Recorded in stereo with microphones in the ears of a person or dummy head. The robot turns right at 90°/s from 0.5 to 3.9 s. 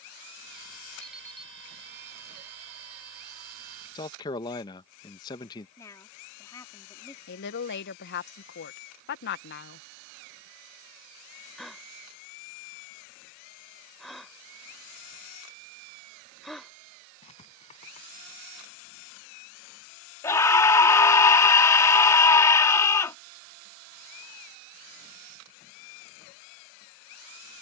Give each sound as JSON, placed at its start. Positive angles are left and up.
{"t": 1.0, "sound": "an alarm clock", "azimuth_deg": 165}
{"t": 4.0, "sound": "a man speaking", "side_deg": 25}
{"t": 5.8, "sound": "a woman speaking", "side_deg": 20}
{"t": 7.3, "sound": "a woman speaking", "side_deg": 65}
{"t": 11.6, "sound": "a gasp", "side_deg": 5}
{"t": 17.2, "sound": "writing", "side_deg": 40}
{"t": 20.2, "sound": "a scream", "side_deg": 15}